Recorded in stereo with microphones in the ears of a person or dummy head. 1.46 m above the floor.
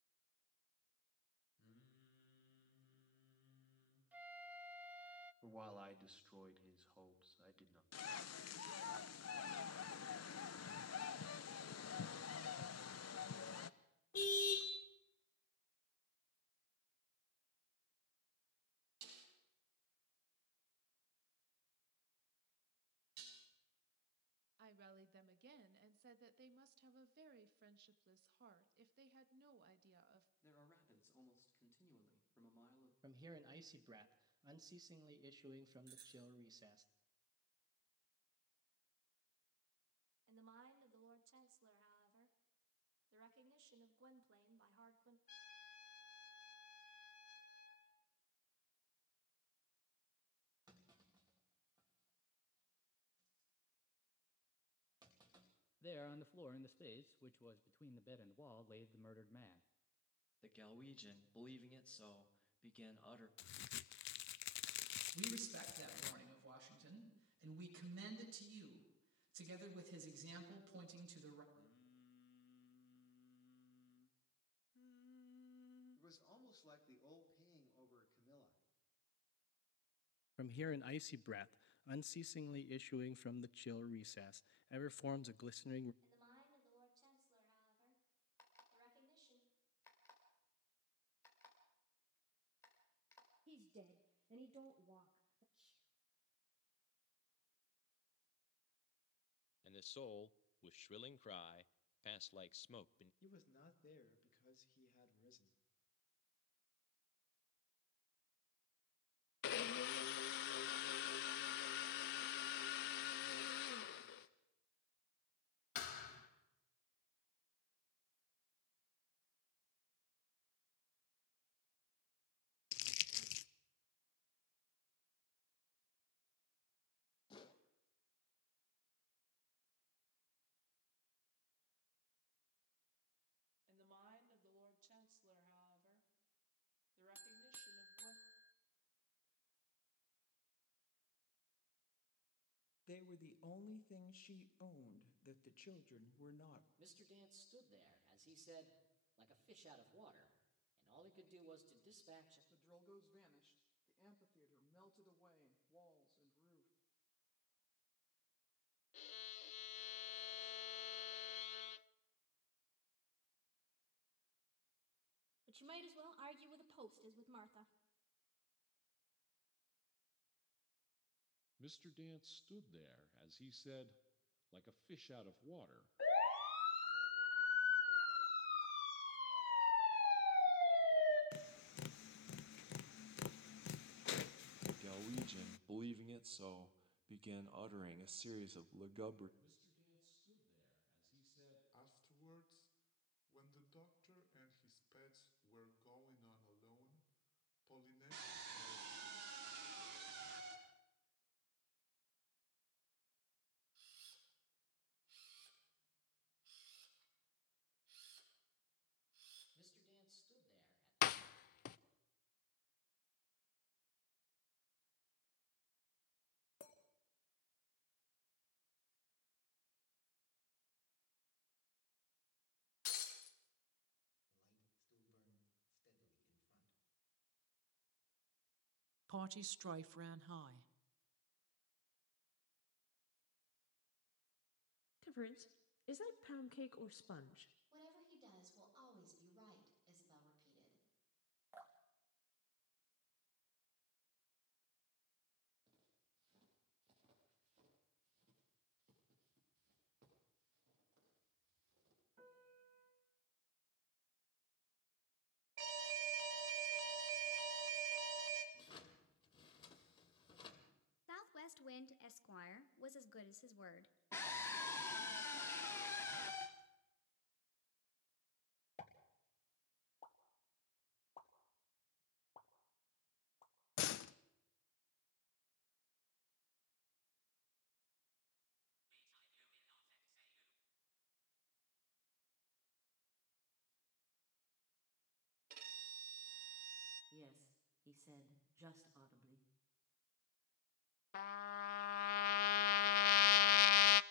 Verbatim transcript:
While I destroyed his hopes, I did not. I rallied them again and said that they must have a very friendshipless heart if they had no idea of... There are rapids almost continually from a mile of... From here an icy breath, unceasingly issuing from the chill recess. In the mind of the Lord Chancellor, however, the recognition of Gwynplaine by Harlequin... There, on the floor in the space, which was between the bed and wall, lay the murdered man. The Galwegian, believing it so, began utter... We respect that warning of Washington, and we commend it to you, together with his example pointing to the right... It was almost like the old paying over Camilla. From here an icy breath, unceasingly issuing from the chill recess, ever forms a glistening... In the mind of the Lord Chancellor, however, the recognition... He's dead, and he don't walk. And the soul, with shrilling cry, passed like smoke beneath... He was not there because he had risen. In the mind of the Lord Chancellor, however, the recognition of what... They were the only thing she owned that the children were not. Mister Dance stood there, as he said, like a fish out of water, and all he could do was to dispatch... The Drogoes vanished. The amphitheater melted away, walls and roof. But you might as well argue with a post as with Martha. Mister Dance stood there, as he said, like a fish out of water. Galwegian, believing it so, began uttering a series of lugubrious... Mister Dance stood there, as he said... Afterwards, when the doctor and his pets were going on alone, Polynesia... Mister Dance stood there at... still burned steadily in front. Party strife ran high. Temperance, is that pound cake or sponge? Whatever he does will always be right, Isabel repeated. Southwest Wind, Esquire, was as good as his word. Yes, he said, just audibly.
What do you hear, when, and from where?
1.6 s singing: 65° left (ahead or behind), 8 m
4.1 s a flute: 15° right (ahead or behind), 0.7 m
5.4 s a man speaking: centre (ahead or behind), 2.5 m
7.9 s a bird: 85° left, 0.9 m
14.1 s a car horn: 50° left (ahead or behind), 2.5 m
19.0 s a snare drum: 65° right (ahead or behind), 7 m
23.2 s dishes clattering: 65° right (ahead or behind), 7.5 m
24.6 s a woman speaking: 65° right (ahead or behind), 1.5 m
30.4 s a man speaking: 10° left (ahead or behind), 3.5 m
33.0 s a man speaking: 30° right (ahead or behind), 1.8 m
35.9 s a bicycle bell: 45° right (ahead or behind), 4.5 m
40.3 s a woman speaking: 65° right (ahead or behind), 2.5 m
45.3 s a trumpet: 45° left (ahead or behind), 7 m
50.7 s a clunk: 15° right (ahead or behind), 3 m
55.8 s a man speaking: 10° left (ahead or behind), 0.7 m
60.4 s a man speaking: 5° left (ahead or behind), 2 m
63.4 s a crack: 65° left (ahead or behind), 0.6 m
65.1 s a man speaking: 75° right (ahead or behind), 8.5 m
71.5 s singing: 65° left (ahead or behind), 1.8 m
76.0 s a man speaking: 20° left (ahead or behind), 3.5 m
80.4 s a man speaking: 60° left (ahead or behind), 0.5 m
86.0 s a woman speaking: 30° right (ahead or behind), 9 m
88.4 s an alarm clock: 15° left (ahead or behind), 4 m
93.5 s a woman speaking: 30° right (ahead or behind), 1.7 m
95.5 s whispering: 5° right (ahead or behind), 5.5 m
99.6 s a man speaking: 35° left (ahead or behind), 0.5 m
103.2 s a man speaking: 45° left (ahead or behind), 2.5 m
109.4 s a blender: 60° left (ahead or behind), 0.9 m
115.8 s a thud: 45° left (ahead or behind), 3.5 m
122.7 s crumpling: 70° left (ahead or behind), 0.6 m
127.3 s a whoosh: 25° left (ahead or behind), 1.5 m
133.7 s a woman speaking: 55° right (ahead or behind), 4 m
137.2 s a buzzer: 5° right (ahead or behind), 0.7 m
142.9 s a woman speaking: 50° left (ahead or behind), 1.6 m
146.8 s a man speaking: 30° right (ahead or behind), 4 m
152.5 s a woman speaking: 10° left (ahead or behind), 1.7 m
158.9 s a violin: 40° left (ahead or behind), 0.5 m
165.5 s a woman speaking: 25° right (ahead or behind), 2.0 m
171.6 s a man speaking: 5° right (ahead or behind), 0.8 m
176.0 s a siren: 80° left, 3 m; by 181.2 s 65° left (ahead or behind), 7 m
181.3 s tapping: 65° left (ahead or behind), 0.5 m
184.7 s a man speaking: 25° right (ahead or behind), 1.0 m
189.4 s a man speaking: 60° right (ahead or behind), 7 m
191.7 s a man speaking: 25° left (ahead or behind), 3.5 m
198.1 s a scream: 70° right (ahead or behind), 4.5 m
203.8 s a camera shutter: 65° right (ahead or behind), 4 m
209.6 s a man speaking: 5° right (ahead or behind), 8.5 m
211.0 s a door slam: 50° left (ahead or behind), 0.6 m
216.6 s a clink: 50° left (ahead or behind), 1.9 m
222.8 s breaking glass: 45° left (ahead or behind), 4.5 m
224.3 s a man speaking: 55° left (ahead or behind), 8.5 m
229.1 s a woman speaking: 80° right, 0.9 m
235.0 s a woman speaking: 75° left (ahead or behind), 0.8 m
237.7 s a woman speaking: 30° right (ahead or behind), 9.5 m
241.5 s dripping: 10° right (ahead or behind), 2.5 m
245.7 s footsteps: 30° right (ahead or behind), 8.5 m; by 252.0 s 75° right (ahead or behind), 10.5 m
252.2 s a piano: 40° right (ahead or behind), 5.5 m
255.6 s an alarm: 80° right, 2.5 m
258.5 s a drawer: 25° left (ahead or behind), 2 m
261.1 s a woman speaking: 70° left (ahead or behind), 1.3 m
264.1 s a scream: 10° left (ahead or behind), 3 m
268.8 s a pop: 40° left (ahead or behind), 1.7 m
273.8 s a door slam: 65° left (ahead or behind), 0.6 m
278.9 s whispering: 65° right (ahead or behind), 5 m
285.5 s a violin: 55° right (ahead or behind), 1.7 m
287.1 s a woman speaking: 10° right (ahead or behind), 2 m
291.1 s a trumpet: 50° left (ahead or behind), 0.6 m